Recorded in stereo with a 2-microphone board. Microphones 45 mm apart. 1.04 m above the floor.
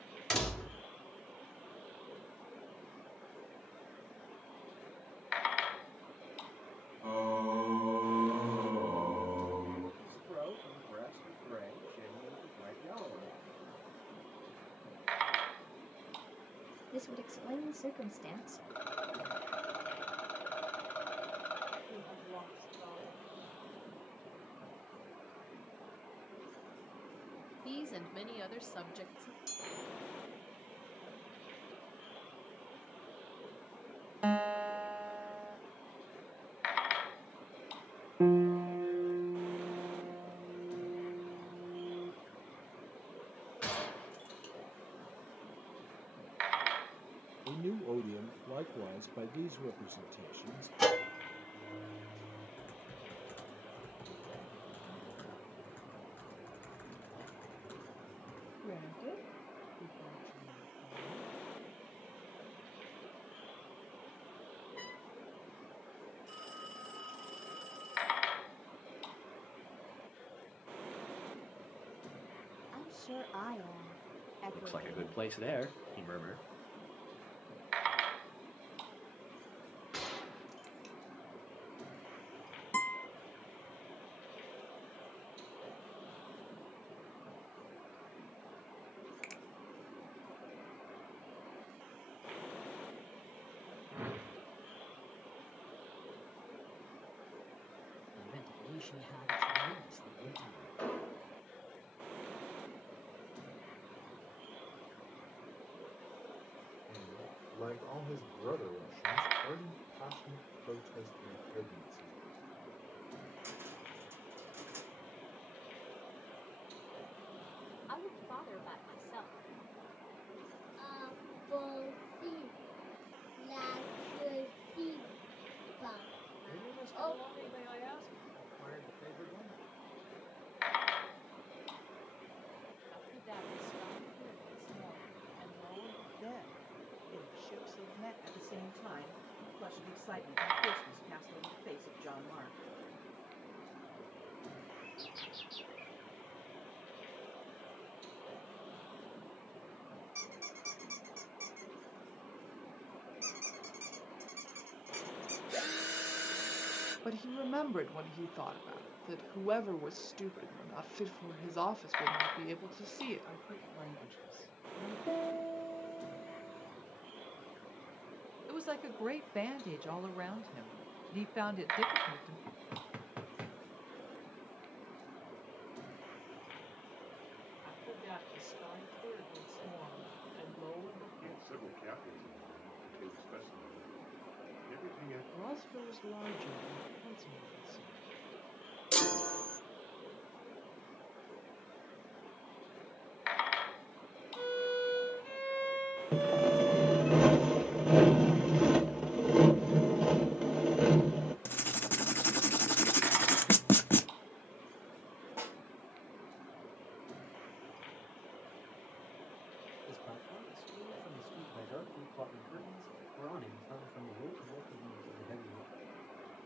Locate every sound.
0.3 s a door slam: 15° left (ahead or behind), 1.9 m
7.0 s singing: 60° right (ahead or behind), 1.4 m
10.0 s a man speaking: 45° right (ahead or behind), 1.6 m
16.9 s a woman speaking: centre (ahead or behind), 1.1 m
18.7 s a rattle: 40° left (ahead or behind), 2 m
21.9 s a woman speaking: 35° right (ahead or behind), 2.5 m
27.6 s a woman speaking: 15° left (ahead or behind), 0.6 m
29.5 s a chime: 10° right (ahead or behind), 2.5 m
34.2 s a guitar: 35° right (ahead or behind), 0.5 m
38.2 s a piano: 75° right (ahead or behind), 0.5 m
43.6 s a gunshot: 25° left (ahead or behind), 2.5 m
47.5 s a man speaking: 60° right (ahead or behind), 0.5 m
50.8 s a bell: 5° left (ahead or behind), 1.5 m
52.6 s typing on a keyboard: 45° left (ahead or behind), 2 m
58.6 s a woman speaking: 35° left (ahead or behind), 0.7 m
64.8 s a trumpet: 30° left (ahead or behind), 2.5 m
66.3 s a phone ringing: 10° left (ahead or behind), 2.5 m
72.7 s a woman speaking: 5° left (ahead or behind), 0.9 m
74.5 s a man speaking: 35° left (ahead or behind), 0.8 m
79.9 s a gunshot: 5° right (ahead or behind), 0.8 m
82.7 s a guitar: 35° left (ahead or behind), 1.4 m
89.2 s a finger snap: 5° left (ahead or behind), 0.8 m
93.9 s a whoosh: 60° right (ahead or behind), 0.6 m
98.2 s a man speaking: 15° left (ahead or behind), 1.2 m
100.8 s an explosion: 25° left (ahead or behind), 2.5 m
106.9 s a man speaking: centre (ahead or behind), 3.5 m
113.4 s a cupboard door: 60° right (ahead or behind), 1.6 m
117.9 s a woman speaking: 25° left (ahead or behind), 0.7 m
120.8 s singing: 5° left (ahead or behind), 2.5 m
126.5 s a man speaking: 20° left (ahead or behind), 0.8 m
132.9 s a woman speaking: 10° left (ahead or behind), 3.5 m
136.2 s a woman speaking: centre (ahead or behind), 0.7 m
138.2 s a man speaking: 20° right (ahead or behind), 1.5 m
144.8 s a bird: centre (ahead or behind), 0.9 m
150.2 s a squeak: 65° right (ahead or behind), 1.3 m
155.5 s a drill: 5° left (ahead or behind), 3 m
157.1 s a woman speaking: 5° left (ahead or behind), 0.7 m
163.2 s a woman speaking: 25° left (ahead or behind), 2.5 m
165.1 s a piano: 10° left (ahead or behind), 2.5 m
168.5 s a woman speaking: 30° right (ahead or behind), 0.6 m
172.5 s knocking: 25° right (ahead or behind), 0.8 m
177.6 s a woman speaking: 15° right (ahead or behind), 3 m
181.2 s a man speaking: 35° right (ahead or behind), 2 m
185.3 s a woman speaking: 10° left (ahead or behind), 0.8 m
188.9 s a chime: 20° left (ahead or behind), 0.6 m
194.3 s a violin: 20° left (ahead or behind), 3 m
196.1 s sawing: 15° right (ahead or behind), 0.6 m
201.4 s writing: 55° left (ahead or behind), 0.5 m
205.4 s a snare drum: 60° right (ahead or behind), 1.7 m
209.9 s a man speaking: 5° left (ahead or behind), 2.5 m